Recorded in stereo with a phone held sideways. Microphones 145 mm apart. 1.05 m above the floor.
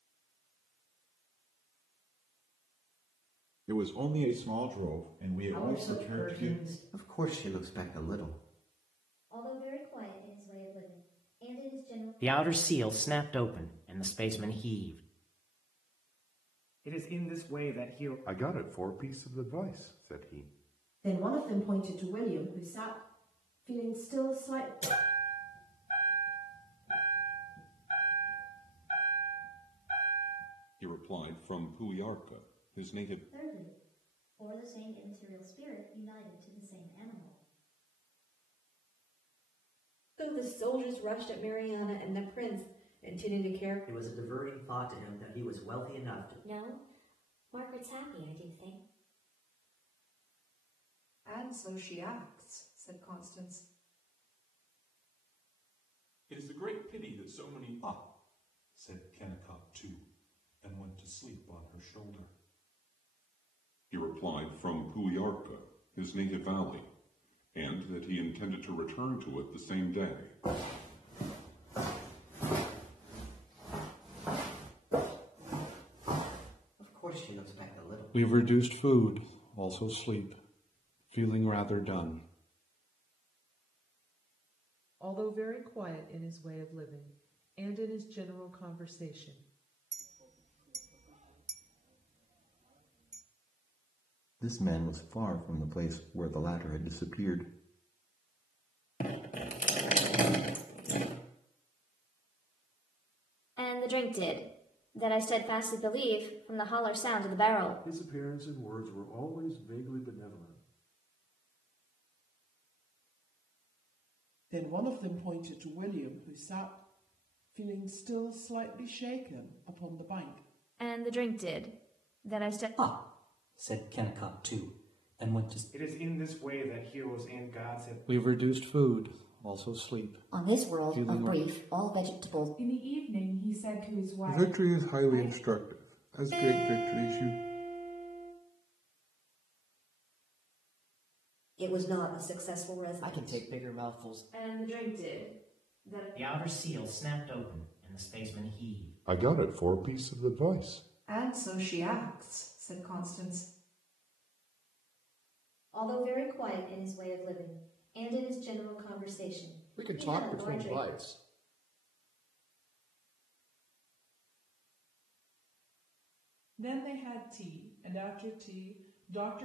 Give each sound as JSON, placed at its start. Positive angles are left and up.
{"t": 3.7, "sound": "a man speaking", "side_deg": -30, "distance_m": 0.6}
{"t": 5.5, "sound": "a man speaking", "side_deg": 30, "distance_m": 5.0}
{"t": 6.9, "sound": "a man speaking", "side_deg": 30, "distance_m": 1.3}
{"t": 9.3, "sound": "a woman speaking", "side_deg": 60, "distance_m": 3.5}
{"t": 12.2, "sound": "a man speaking", "side_deg": 10, "distance_m": 0.7}
{"t": 16.9, "sound": "a man speaking", "side_deg": 20, "distance_m": 1.5}
{"t": 18.3, "sound": "a man speaking", "side_deg": 15, "distance_m": 0.8}
{"t": 21.0, "sound": "a woman speaking", "side_deg": 10, "distance_m": 6.0}
{"t": 24.8, "sound": "a chime", "side_deg": 55, "distance_m": 4.0}
{"t": 30.8, "sound": "a man speaking", "side_deg": 60, "distance_m": 0.7}
{"t": 33.3, "sound": "a woman speaking", "side_deg": 20, "distance_m": 5.5}
{"t": 40.2, "sound": "a woman speaking", "side_deg": 75, "distance_m": 2.5}
{"t": 43.9, "sound": "a man speaking", "side_deg": 20, "distance_m": 3.5}
{"t": 46.4, "sound": "a woman speaking", "side_deg": -50, "distance_m": 2.0}
{"t": 51.3, "sound": "a woman speaking", "side_deg": 20, "distance_m": 3.0}
{"t": 56.3, "sound": "a man speaking", "side_deg": -5, "distance_m": 2.5}
{"t": 57.8, "sound": "a man speaking", "side_deg": 65, "distance_m": 2.0}
{"t": 63.9, "sound": "a man speaking", "side_deg": 80, "distance_m": 1.3}
{"t": 70.5, "sound": "footsteps", "side_deg": 35, "distance_m": 3.0}
{"t": 76.8, "sound": "a man speaking", "side_deg": 45, "distance_m": 4.0}
{"t": 78.1, "sound": "a man speaking", "side_deg": 50, "distance_m": 0.6}
{"t": 85.0, "sound": "a woman speaking", "side_deg": -10, "distance_m": 0.9}
{"t": 89.9, "sound": "a clink", "side_deg": -55, "distance_m": 0.5}
{"t": 94.4, "sound": "a man speaking", "side_deg": 20, "distance_m": 0.7}
{"t": 99.0, "sound": "dripping", "side_deg": 85, "distance_m": 1.5}
{"t": 103.6, "sound": "a woman speaking", "side_deg": 35, "distance_m": 1.1}
{"t": 107.8, "sound": "a man speaking", "side_deg": 30, "distance_m": 1.0}
{"t": 114.5, "sound": "a woman speaking", "side_deg": -85, "distance_m": 1.1}
{"t": 120.8, "sound": "a woman speaking", "side_deg": 0, "distance_m": 0.6}
{"t": 122.8, "sound": "a man speaking", "side_deg": -35, "distance_m": 1.2}
{"t": 125.7, "sound": "a man speaking", "side_deg": 5, "distance_m": 2.5}
{"t": 128.1, "sound": "a man speaking", "side_deg": -40, "distance_m": 0.5}
{"t": 130.3, "sound": "a woman speaking", "side_deg": -35, "distance_m": 1.2}
{"t": 132.6, "sound": "a woman speaking", "side_deg": 70, "distance_m": 2.5}
{"t": 134.3, "sound": "a man speaking", "side_deg": -20, "distance_m": 0.7}
{"t": 136.3, "sound": "a guitar", "side_deg": -70, "distance_m": 1.2}
{"t": 141.6, "sound": "a woman speaking", "side_deg": 45, "distance_m": 2.5}
{"t": 143.0, "sound": "a man speaking", "side_deg": -35, "distance_m": 1.0}
{"t": 144.3, "sound": "a woman speaking", "side_deg": 10, "distance_m": 3.0}
{"t": 146.2, "sound": "a man speaking", "side_deg": -10, "distance_m": 3.5}
{"t": 149.1, "sound": "a man speaking", "side_deg": -45, "distance_m": 0.6}
{"t": 151.1, "sound": "a woman speaking", "side_deg": -15, "distance_m": 1.9}
{"t": 155.7, "sound": "a woman speaking", "side_deg": 55, "distance_m": 3.0}
{"t": 159.8, "sound": "a man speaking", "side_deg": -35, "distance_m": 0.8}
{"t": 166.6, "sound": "a woman speaking", "side_deg": -65, "distance_m": 1.6}